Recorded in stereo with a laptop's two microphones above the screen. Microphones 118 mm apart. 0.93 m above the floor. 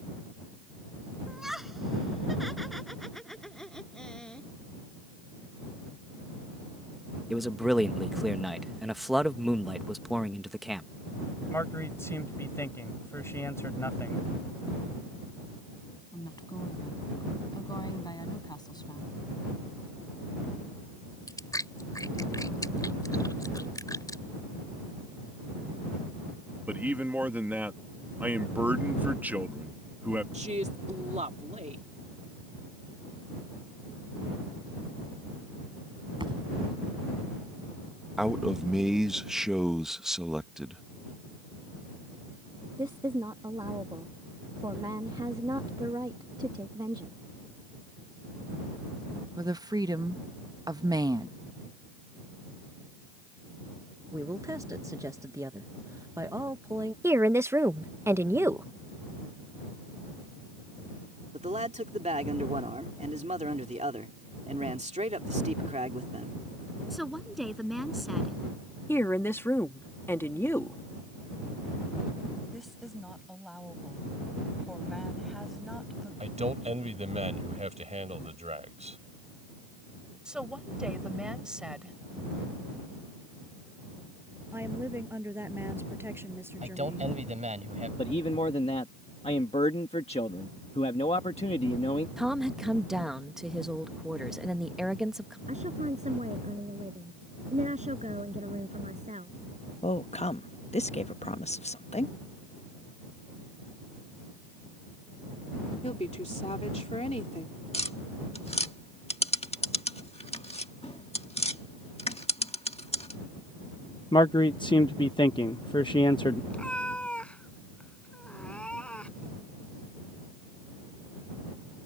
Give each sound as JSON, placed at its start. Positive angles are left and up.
{"t": 1.3, "sound": "laughter", "side_deg": -5}
{"t": 7.3, "sound": "a man speaking", "side_deg": 0}
{"t": 11.5, "sound": "a man speaking", "side_deg": 20}
{"t": 16.1, "sound": "a woman speaking", "side_deg": 35}
{"t": 21.3, "sound": "chewing", "side_deg": 30}
{"t": 26.7, "sound": "a man speaking", "side_deg": -15}
{"t": 30.3, "sound": "a woman speaking", "side_deg": -75}
{"t": 36.2, "sound": "a thud", "side_deg": -45}
{"t": 38.2, "sound": "a man speaking", "side_deg": -5}
{"t": 42.8, "sound": "a woman speaking", "side_deg": -35}
{"t": 49.4, "sound": "a woman speaking", "side_deg": -35}
{"t": 54.1, "sound": "a woman speaking", "side_deg": -25}
{"t": 57.0, "sound": "a woman speaking", "side_deg": -20}
{"t": 61.3, "sound": "a man speaking", "side_deg": -80}
{"t": 66.9, "sound": "a woman speaking", "side_deg": 0}
{"t": 68.9, "sound": "a woman speaking", "side_deg": 20}
{"t": 72.5, "sound": "a woman speaking", "side_deg": 0}
{"t": 76.2, "sound": "a man speaking", "side_deg": -75}
{"t": 80.2, "sound": "a woman speaking", "side_deg": -10}
{"t": 84.5, "sound": "a woman speaking", "side_deg": -20}
{"t": 86.6, "sound": "a man speaking", "side_deg": -80}
{"t": 88.0, "sound": "a man speaking", "side_deg": 60}
{"t": 92.2, "sound": "a woman speaking", "side_deg": -5}
{"t": 95.5, "sound": "a woman speaking", "side_deg": -85}
{"t": 99.8, "sound": "a woman speaking", "side_deg": 70}
{"t": 105.8, "sound": "a woman speaking", "side_deg": 70}
{"t": 107.7, "sound": "tapping", "side_deg": 60}
{"t": 114.1, "sound": "a man speaking", "side_deg": 45}
{"t": 116.5, "sound": "a cat meowing", "side_deg": 10}